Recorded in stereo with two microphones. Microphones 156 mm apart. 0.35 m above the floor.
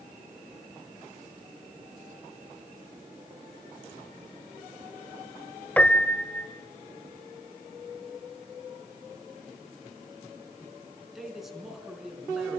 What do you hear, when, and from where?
5.8 s a piano: 10° left (ahead or behind), 1.6 m
11.2 s a man speaking: centre (ahead or behind), 5 m